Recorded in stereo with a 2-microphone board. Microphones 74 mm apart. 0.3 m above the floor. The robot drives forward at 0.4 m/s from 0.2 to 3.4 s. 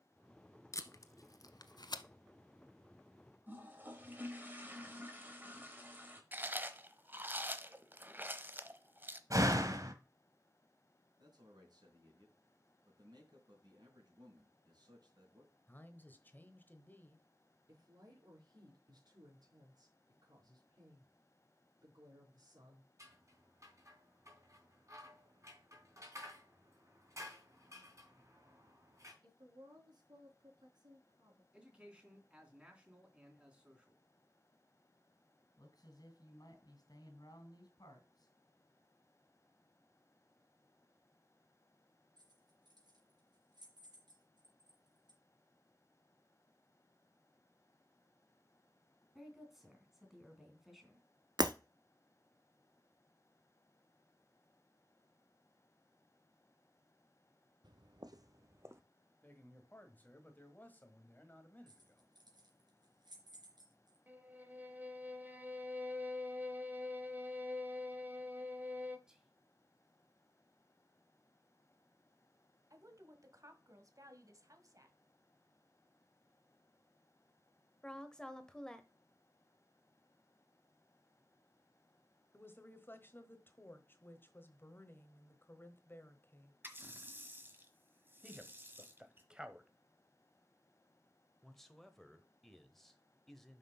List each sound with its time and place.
0.7 s tape being pulled: 45° left (ahead or behind), 0.9 m; by 2.0 s 75° left (ahead or behind), 0.6 m
3.5 s a toilet flushing: 25° right (ahead or behind), 1.6 m
6.3 s chewing: 25° right (ahead or behind), 0.7 m
9.3 s a door slam: 50° right (ahead or behind), 1.2 m
11.2 s a man speaking: 70° right (ahead or behind), 4 m
15.7 s a man speaking: 25° left (ahead or behind), 1.0 m
17.7 s a woman speaking: 65° right (ahead or behind), 4 m
23.0 s scissors: 45° right (ahead or behind), 3.5 m
29.2 s a woman speaking: 70° right (ahead or behind), 4 m
31.5 s a man speaking: 15° right (ahead or behind), 3 m
35.6 s a man speaking: 60° left (ahead or behind), 2.5 m
42.2 s keys jangling: 75° right (ahead or behind), 4 m
49.1 s a woman speaking: 5° right (ahead or behind), 2.5 m
51.4 s breaking glass: 70° right (ahead or behind), 0.7 m
57.6 s footsteps: 75° right (ahead or behind), 0.8 m; by 58.8 s 35° right (ahead or behind), 1.0 m
59.2 s a man speaking: 25° left (ahead or behind), 1.7 m
61.7 s keys jangling: 75° right (ahead or behind), 2.5 m
64.1 s a violin: 25° right (ahead or behind), 0.9 m
69.1 s whispering: 10° right (ahead or behind), 1.6 m
72.7 s a woman speaking: 50° right (ahead or behind), 1.5 m
77.8 s a woman speaking: 10° left (ahead or behind), 1.0 m
82.3 s a woman speaking: 30° left (ahead or behind), 1.2 m
86.6 s a running tap: 30° right (ahead or behind), 1.3 m
88.2 s a man speaking: 10° right (ahead or behind), 1.2 m
91.4 s a man speaking: 5° left (ahead or behind), 0.9 m